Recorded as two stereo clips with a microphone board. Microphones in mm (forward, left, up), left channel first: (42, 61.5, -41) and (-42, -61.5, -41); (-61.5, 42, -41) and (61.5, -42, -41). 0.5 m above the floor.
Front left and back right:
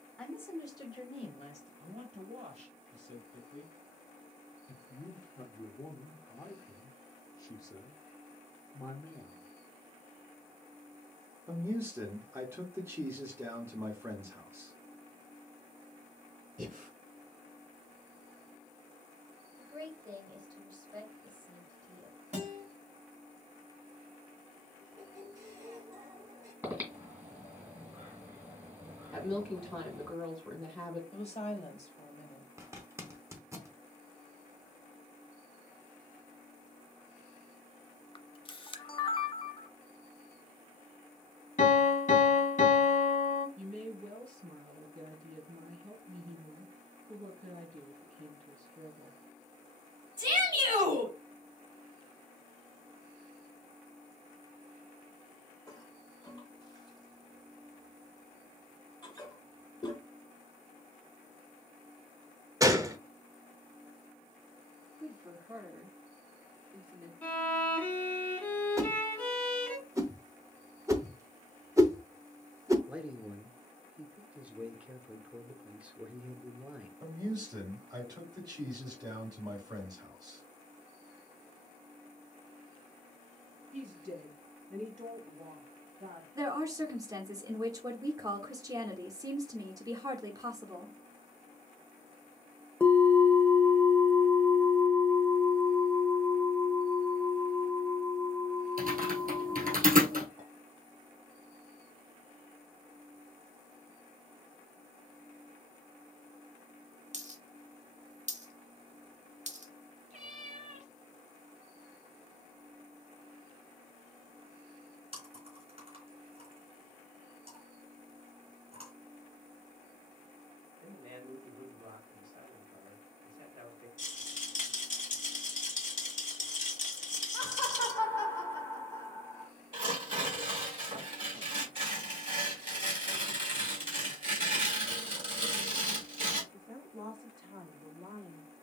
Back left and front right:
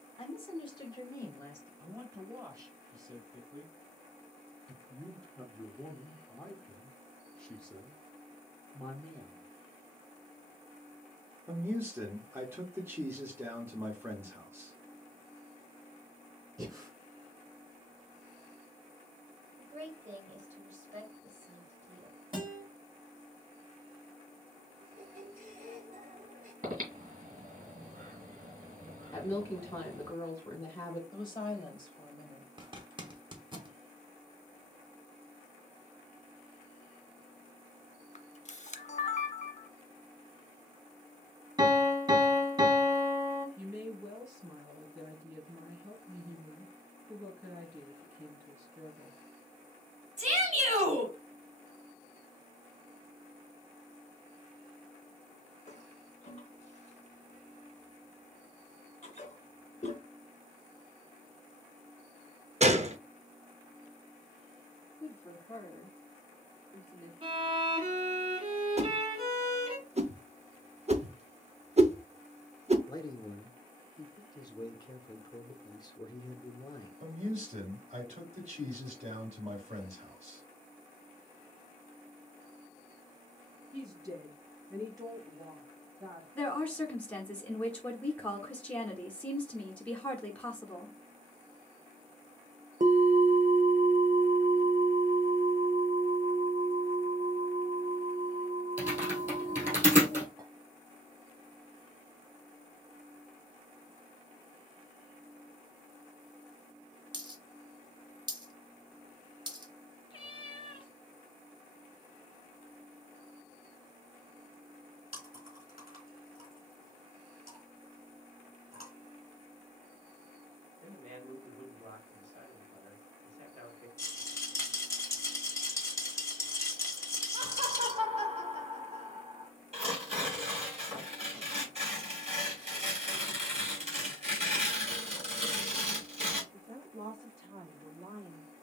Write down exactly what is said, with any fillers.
I misunderstood your name last time. I want to wash, he said quickly. You have your woman, I can, she said. My man. From Houston, I took the cheeses down to my friend's house. The great thing is to respect the sanctity of. At milking time, the girls were in the habit of silence for a minute. He may well smile at the idea of my help meeting him, but what could I do if it came to a struggle? Damn you! Good for her, isn't it? Lighting one, he picked his way carefully toward the place where he had been lying. From Houston, I took the cheeses down to my friend's house. He's dead, and he don't walk. God. There are circumstances in which what we call Christianity seems to me to be hardly possible.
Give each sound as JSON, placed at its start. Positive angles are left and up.
{"t": 0.2, "sound": "a woman speaking", "azimuth_deg": 135, "distance_m": 1.3}
{"t": 1.8, "sound": "a man speaking", "azimuth_deg": -95, "distance_m": 2.0}
{"t": 4.7, "sound": "a man speaking", "azimuth_deg": 70, "distance_m": 0.8}
{"t": 11.5, "sound": "a man speaking", "azimuth_deg": -80, "distance_m": 0.8}
{"t": 16.6, "sound": "breathing", "azimuth_deg": -100, "distance_m": 2.0}
{"t": 19.6, "sound": "a woman speaking", "azimuth_deg": -65, "distance_m": 3.0}
{"t": 22.3, "sound": "a guitar", "azimuth_deg": -90, "distance_m": 3.0}
{"t": 24.8, "sound": "a squeak", "azimuth_deg": -55, "distance_m": 2.0}
{"t": 26.6, "sound": "breathing", "azimuth_deg": -50, "distance_m": 2.0}
{"t": 29.1, "sound": "a woman speaking", "azimuth_deg": 140, "distance_m": 1.3}
{"t": 31.1, "sound": "a woman speaking", "azimuth_deg": 95, "distance_m": 1.7}
{"t": 32.6, "sound": "a zipper", "azimuth_deg": -65, "distance_m": 0.8}
{"t": 38.1, "sound": "a camera shutter", "azimuth_deg": 110, "distance_m": 0.5}
{"t": 41.6, "sound": "a piano", "azimuth_deg": 25, "distance_m": 0.8}
{"t": 43.6, "sound": "a woman speaking", "azimuth_deg": -105, "distance_m": 2.5}
{"t": 50.2, "sound": "a shout", "azimuth_deg": -65, "distance_m": 3.0}
{"t": 55.7, "sound": "a toilet flushing", "azimuth_deg": 115, "distance_m": 1.0}
{"t": 62.6, "sound": "a gunshot", "azimuth_deg": -60, "distance_m": 0.5}
{"t": 65.0, "sound": "a woman speaking", "azimuth_deg": 180, "distance_m": 0.7}
{"t": 67.2, "sound": "a violin", "azimuth_deg": -15, "distance_m": 1.5}
{"t": 68.8, "sound": "a whoosh", "azimuth_deg": -60, "distance_m": 0.6}
{"t": 72.9, "sound": "a man speaking", "azimuth_deg": 165, "distance_m": 0.7}
{"t": 77.0, "sound": "a man speaking", "azimuth_deg": -65, "distance_m": 2.5}
{"t": 83.7, "sound": "a woman speaking", "azimuth_deg": -95, "distance_m": 3.0}
{"t": 86.3, "sound": "a woman speaking", "azimuth_deg": -150, "distance_m": 0.8}
{"t": 92.8, "sound": "a bell", "azimuth_deg": -20, "distance_m": 0.6}
{"t": 98.8, "sound": "typing on a keyboard", "azimuth_deg": -110, "distance_m": 2.5}
{"t": 100.4, "sound": "a clink", "azimuth_deg": -95, "distance_m": 1.9}
{"t": 107.1, "sound": "a dropped coin", "azimuth_deg": -90, "distance_m": 0.9}
{"t": 110.1, "sound": "a cat meowing", "azimuth_deg": -160, "distance_m": 0.7}
{"t": 115.1, "sound": "chewing", "azimuth_deg": -80, "distance_m": 3.5}
{"t": 120.8, "sound": "a man speaking", "azimuth_deg": -70, "distance_m": 3.0}
{"t": 124.0, "sound": "a rattle", "azimuth_deg": 75, "distance_m": 1.3}
{"t": 127.3, "sound": "laughter", "azimuth_deg": -10, "distance_m": 1.6}
{"t": 129.7, "sound": "tearing paper", "azimuth_deg": -75, "distance_m": 3.0}
{"t": 136.5, "sound": "a woman speaking", "azimuth_deg": -70, "distance_m": 1.9}